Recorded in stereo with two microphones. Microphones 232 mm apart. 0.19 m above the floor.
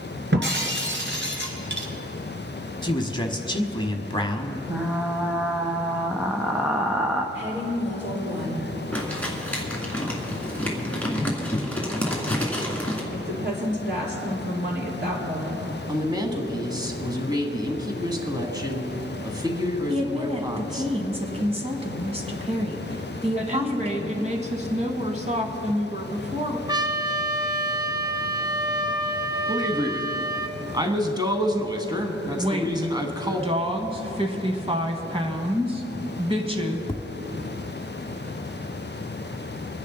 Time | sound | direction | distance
0.3 | breaking glass | 55° right (ahead or behind) | 1.7 m
2.8 | a man speaking | 20° left (ahead or behind) | 1.1 m
4.7 | frying | 5° right (ahead or behind) | 1.6 m
7.3 | a woman speaking | 55° right (ahead or behind) | 4 m
8.9 | crumpling | 5° left (ahead or behind) | 2.5 m
13.1 | a woman speaking | 50° right (ahead or behind) | 3.5 m
15.9 | a woman speaking | 15° right (ahead or behind) | 1.7 m
19.9 | a woman speaking | 25° right (ahead or behind) | 1.7 m
23.4 | a woman speaking | 30° right (ahead or behind) | 1.7 m
26.7 | a trumpet | 20° right (ahead or behind) | 0.7 m
29.5 | a man speaking | 20° right (ahead or behind) | 1.3 m
32.4 | a woman speaking | 25° right (ahead or behind) | 1.4 m
36.9 | tapping | 20° left (ahead or behind) | 1.2 m